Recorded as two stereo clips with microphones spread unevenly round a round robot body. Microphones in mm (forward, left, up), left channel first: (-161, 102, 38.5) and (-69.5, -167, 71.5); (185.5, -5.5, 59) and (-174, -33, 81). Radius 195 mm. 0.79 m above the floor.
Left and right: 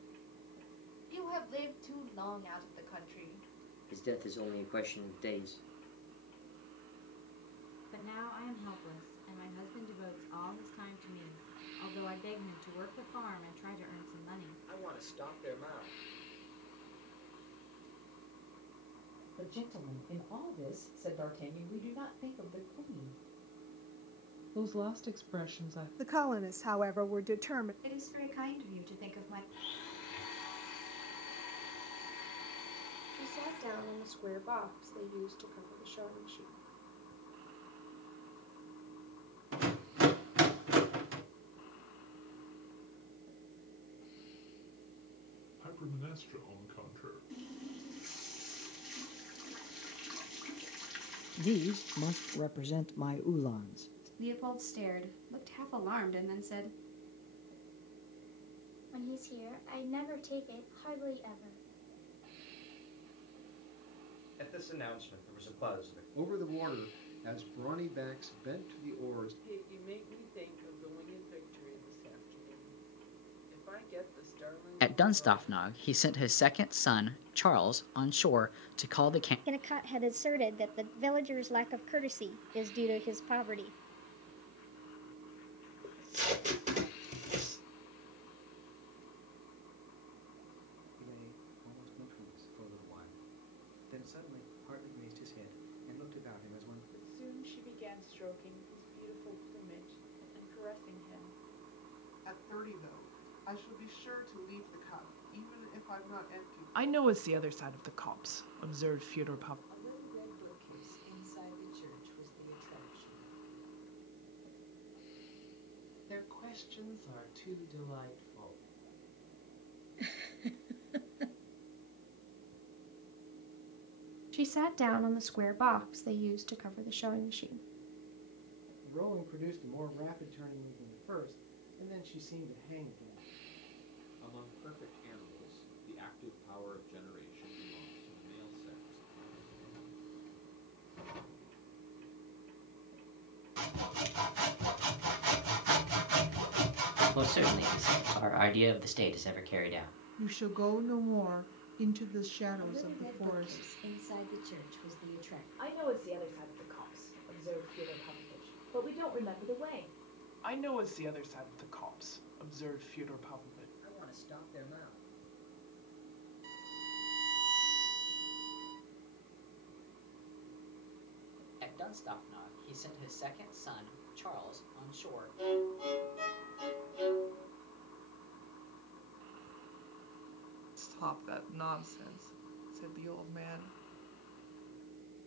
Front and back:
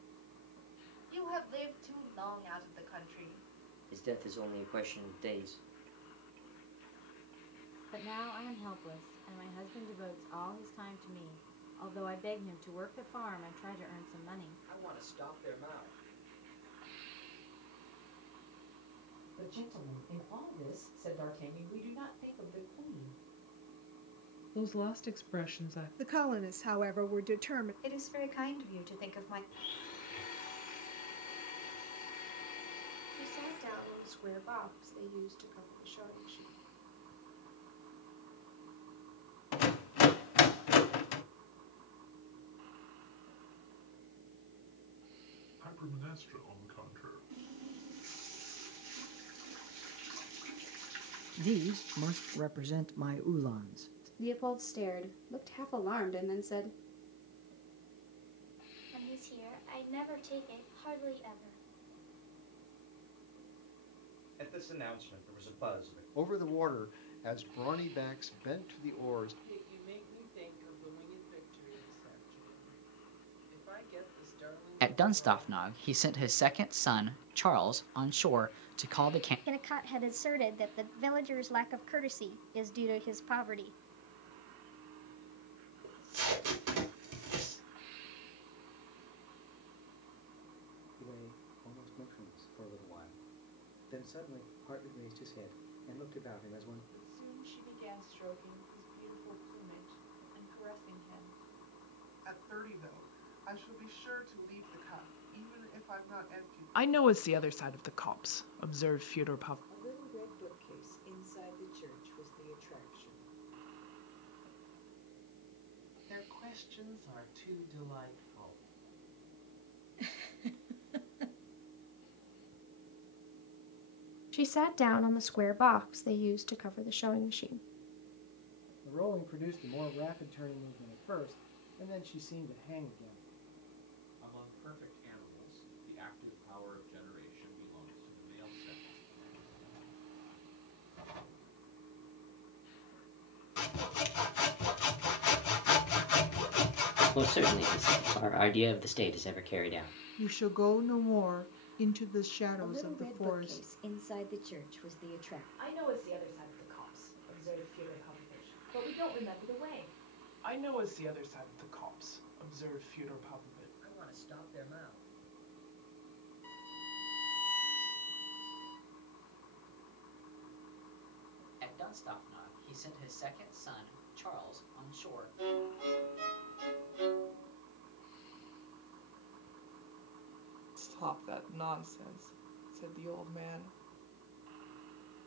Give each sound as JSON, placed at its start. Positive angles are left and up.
{"t": 1.1, "sound": "a woman speaking", "azimuth_deg": -175, "distance_m": 6.0}
{"t": 3.9, "sound": "a man speaking", "azimuth_deg": 155, "distance_m": 1.4}
{"t": 7.9, "sound": "a woman speaking", "azimuth_deg": 80, "distance_m": 1.3}
{"t": 14.7, "sound": "a man speaking", "azimuth_deg": -160, "distance_m": 4.0}
{"t": 19.4, "sound": "a woman speaking", "azimuth_deg": -155, "distance_m": 4.0}
{"t": 24.6, "sound": "a woman speaking", "azimuth_deg": 0, "distance_m": 1.0}
{"t": 26.0, "sound": "a woman speaking", "azimuth_deg": -155, "distance_m": 0.5}
{"t": 27.8, "sound": "a woman speaking", "azimuth_deg": -10, "distance_m": 2.5}
{"t": 29.5, "sound": "a blender", "azimuth_deg": 75, "distance_m": 1.1}
{"t": 33.1, "sound": "a woman speaking", "azimuth_deg": -145, "distance_m": 4.0}
{"t": 39.5, "sound": "a rattle", "azimuth_deg": -15, "distance_m": 1.3}
{"t": 45.6, "sound": "a man speaking", "azimuth_deg": 180, "distance_m": 7.5}
{"t": 47.3, "sound": "a running tap", "azimuth_deg": -160, "distance_m": 4.0}
{"t": 51.4, "sound": "a man speaking", "azimuth_deg": 155, "distance_m": 0.5}
{"t": 54.2, "sound": "a woman speaking", "azimuth_deg": -75, "distance_m": 2.5}
{"t": 58.9, "sound": "a woman speaking", "azimuth_deg": -170, "distance_m": 6.5}
{"t": 64.4, "sound": "a man speaking", "azimuth_deg": 175, "distance_m": 3.0}
{"t": 66.2, "sound": "a man speaking", "azimuth_deg": -10, "distance_m": 1.3}
{"t": 69.4, "sound": "a woman speaking", "azimuth_deg": -155, "distance_m": 3.5}
{"t": 74.8, "sound": "a man speaking", "azimuth_deg": 145, "distance_m": 0.7}
{"t": 79.5, "sound": "a woman speaking", "azimuth_deg": -140, "distance_m": 0.7}
{"t": 85.8, "sound": "tape being pulled", "azimuth_deg": -135, "distance_m": 4.5}
{"t": 91.0, "sound": "a man speaking", "azimuth_deg": -70, "distance_m": 2.5}
{"t": 96.9, "sound": "a woman speaking", "azimuth_deg": -165, "distance_m": 6.0}
{"t": 102.2, "sound": "a woman speaking", "azimuth_deg": -175, "distance_m": 5.5}
{"t": 106.8, "sound": "a woman speaking", "azimuth_deg": -35, "distance_m": 0.6}
{"t": 109.7, "sound": "a woman speaking", "azimuth_deg": -65, "distance_m": 3.0}
{"t": 116.1, "sound": "a woman speaking", "azimuth_deg": 180, "distance_m": 5.0}
{"t": 120.0, "sound": "a giggle", "azimuth_deg": -130, "distance_m": 0.7}
{"t": 124.3, "sound": "a woman speaking", "azimuth_deg": -35, "distance_m": 1.0}
{"t": 128.8, "sound": "a man speaking", "azimuth_deg": -35, "distance_m": 1.4}
{"t": 134.2, "sound": "a man speaking", "azimuth_deg": 180, "distance_m": 7.0}
{"t": 139.1, "sound": "a drawer", "azimuth_deg": -165, "distance_m": 6.0}
{"t": 143.6, "sound": "sawing", "azimuth_deg": -35, "distance_m": 1.8}
{"t": 147.2, "sound": "a man speaking", "azimuth_deg": -65, "distance_m": 2.0}
{"t": 150.2, "sound": "a woman speaking", "azimuth_deg": -30, "distance_m": 1.0}
{"t": 152.6, "sound": "a woman speaking", "azimuth_deg": -80, "distance_m": 2.0}
{"t": 155.6, "sound": "a woman speaking", "azimuth_deg": -145, "distance_m": 3.0}
{"t": 160.4, "sound": "a woman speaking", "azimuth_deg": -165, "distance_m": 5.0}
{"t": 163.8, "sound": "a man speaking", "azimuth_deg": 175, "distance_m": 4.5}
{"t": 166.4, "sound": "a violin", "azimuth_deg": -80, "distance_m": 0.6}
{"t": 171.6, "sound": "a man speaking", "azimuth_deg": -140, "distance_m": 4.5}
{"t": 175.4, "sound": "a violin", "azimuth_deg": -140, "distance_m": 5.5}
{"t": 180.8, "sound": "a woman speaking", "azimuth_deg": -100, "distance_m": 1.4}